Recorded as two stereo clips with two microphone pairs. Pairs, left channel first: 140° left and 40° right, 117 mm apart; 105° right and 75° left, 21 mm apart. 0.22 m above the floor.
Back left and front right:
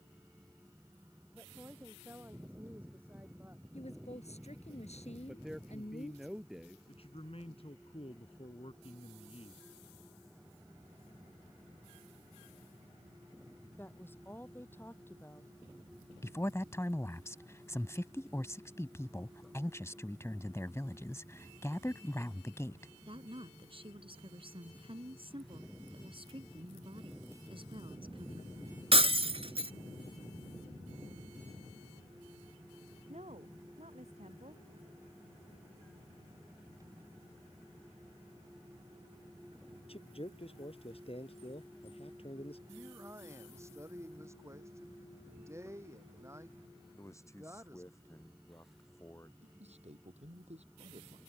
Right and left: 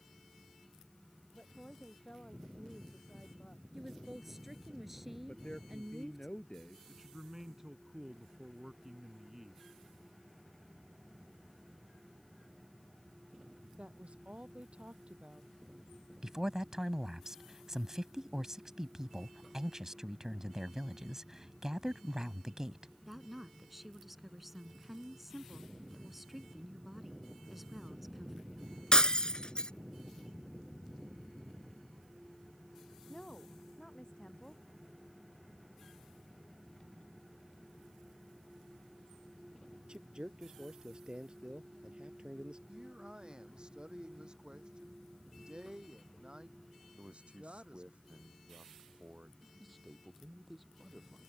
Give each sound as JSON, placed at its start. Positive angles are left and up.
{"t": 1.3, "sound": "a woman speaking", "azimuth_deg": -115}
{"t": 3.7, "sound": "a woman speaking", "azimuth_deg": 145}
{"t": 5.3, "sound": "a man speaking", "azimuth_deg": -125}
{"t": 6.9, "sound": "a man speaking", "azimuth_deg": 135}
{"t": 13.8, "sound": "a woman speaking", "azimuth_deg": 70}
{"t": 16.2, "sound": "a man speaking", "azimuth_deg": 105}
{"t": 23.1, "sound": "a woman speaking", "azimuth_deg": -15}
{"t": 28.9, "sound": "breaking glass", "azimuth_deg": -70}
{"t": 33.1, "sound": "a woman speaking", "azimuth_deg": -60}
{"t": 39.9, "sound": "a man speaking", "azimuth_deg": 110}
{"t": 42.7, "sound": "a man speaking", "azimuth_deg": 25}
{"t": 47.0, "sound": "a man speaking", "azimuth_deg": 75}
{"t": 49.4, "sound": "a man speaking", "azimuth_deg": -20}